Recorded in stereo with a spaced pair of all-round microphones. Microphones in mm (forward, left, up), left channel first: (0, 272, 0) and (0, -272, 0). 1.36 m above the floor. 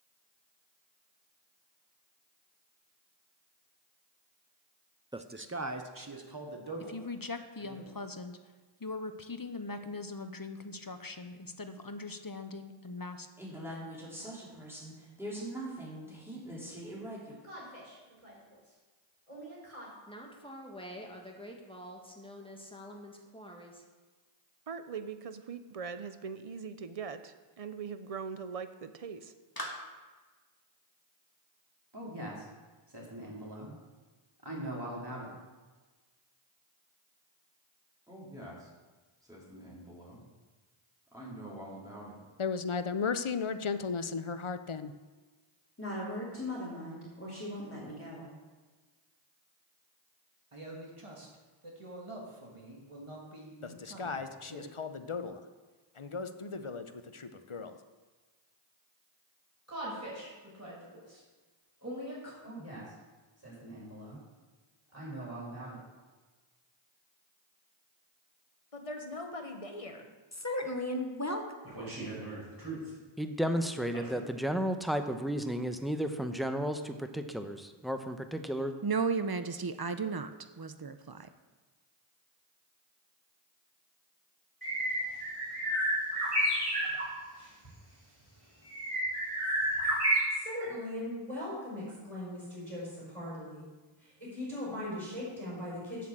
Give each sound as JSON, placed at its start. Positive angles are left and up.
{"t": 5.1, "sound": "a man speaking", "side_deg": -10, "distance_m": 0.5}
{"t": 6.8, "sound": "a woman speaking", "side_deg": 35, "distance_m": 0.7}
{"t": 13.4, "sound": "a woman speaking", "side_deg": -5, "distance_m": 4.0}
{"t": 17.4, "sound": "a woman speaking", "side_deg": -85, "distance_m": 5.0}
{"t": 20.1, "sound": "a woman speaking", "side_deg": 10, "distance_m": 1.7}
{"t": 24.7, "sound": "a woman speaking", "side_deg": -80, "distance_m": 0.7}
{"t": 29.6, "sound": "a clap", "side_deg": 40, "distance_m": 1.5}
{"t": 31.9, "sound": "a man speaking", "side_deg": -45, "distance_m": 3.0}
{"t": 38.1, "sound": "a man speaking", "side_deg": -5, "distance_m": 3.5}
{"t": 42.4, "sound": "a woman speaking", "side_deg": 60, "distance_m": 0.6}
{"t": 45.8, "sound": "a woman speaking", "side_deg": 20, "distance_m": 3.0}
{"t": 50.5, "sound": "a man speaking", "side_deg": -65, "distance_m": 2.0}
{"t": 53.6, "sound": "a man speaking", "side_deg": 60, "distance_m": 0.8}
{"t": 59.7, "sound": "a woman speaking", "side_deg": -25, "distance_m": 6.0}
{"t": 62.4, "sound": "a man speaking", "side_deg": -25, "distance_m": 6.5}
{"t": 68.7, "sound": "a woman speaking", "side_deg": 75, "distance_m": 1.3}
{"t": 70.3, "sound": "a woman speaking", "side_deg": 30, "distance_m": 1.1}
{"t": 71.6, "sound": "a man speaking", "side_deg": -35, "distance_m": 5.5}
{"t": 73.2, "sound": "a man speaking", "side_deg": 0, "distance_m": 0.7}
{"t": 78.8, "sound": "a woman speaking", "side_deg": -40, "distance_m": 0.5}
{"t": 84.6, "sound": "a bird", "side_deg": -70, "distance_m": 6.0}
{"t": 90.3, "sound": "a woman speaking", "side_deg": -85, "distance_m": 5.5}